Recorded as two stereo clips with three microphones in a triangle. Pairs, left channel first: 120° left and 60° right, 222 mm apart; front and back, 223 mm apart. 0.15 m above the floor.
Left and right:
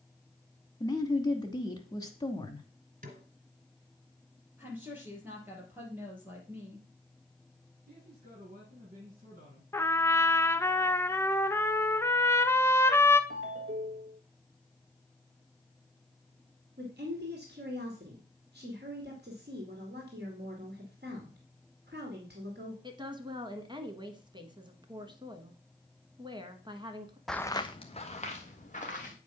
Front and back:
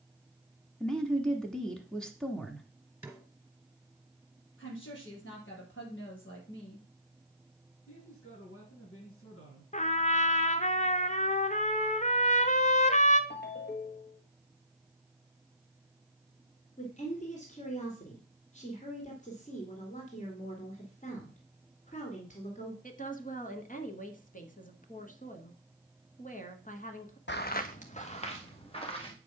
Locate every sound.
0.8 s a woman speaking: 80° left, 1.0 m
3.0 s a snare drum: 100° right, 2 m
4.6 s a woman speaking: 20° left, 4.5 m
7.9 s a man speaking: 5° right, 6 m
9.7 s a trumpet: 45° left, 0.6 m
13.3 s a ringtone: 40° right, 1.4 m
16.8 s a woman speaking: 45° right, 2 m
22.8 s a woman speaking: 5° right, 1.3 m
27.3 s footsteps: 30° left, 0.5 m; by 29.1 s 65° left, 2.5 m